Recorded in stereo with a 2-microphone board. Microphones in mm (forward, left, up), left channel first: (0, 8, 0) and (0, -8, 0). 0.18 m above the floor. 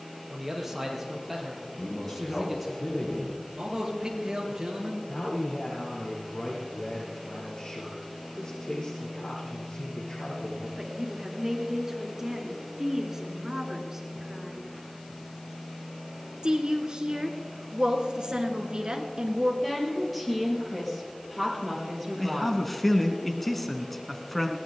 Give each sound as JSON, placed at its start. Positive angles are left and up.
{"t": 0.3, "sound": "a man speaking", "side_deg": -5, "distance_m": 4.0}
{"t": 1.8, "sound": "a man speaking", "side_deg": 65, "distance_m": 3.5}
{"t": 3.6, "sound": "a man speaking", "side_deg": -30, "distance_m": 4.0}
{"t": 5.1, "sound": "a man speaking", "side_deg": 55, "distance_m": 7.5}
{"t": 10.8, "sound": "a woman speaking", "side_deg": -35, "distance_m": 2.5}
{"t": 16.4, "sound": "a woman speaking", "side_deg": -60, "distance_m": 2.0}
{"t": 19.6, "sound": "a woman speaking", "side_deg": 10, "distance_m": 4.5}
{"t": 22.2, "sound": "a man speaking", "side_deg": 5, "distance_m": 1.5}